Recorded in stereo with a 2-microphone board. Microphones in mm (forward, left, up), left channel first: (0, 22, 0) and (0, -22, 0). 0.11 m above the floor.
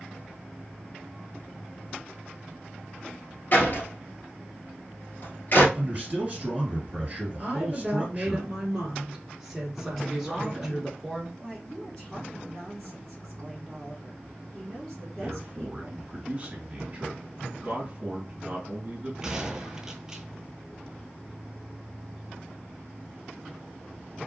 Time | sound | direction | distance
3.5 | a door slam | 45° left (ahead or behind) | 1.6 m
5.7 | a man speaking | 30° right (ahead or behind) | 2 m
7.4 | a woman speaking | 10° right (ahead or behind) | 1.6 m
9.8 | a man speaking | 5° left (ahead or behind) | 1.1 m
11.4 | a woman speaking | 25° left (ahead or behind) | 1.9 m
15.2 | a man speaking | 30° right (ahead or behind) | 1.6 m
19.2 | a gunshot | 15° right (ahead or behind) | 0.5 m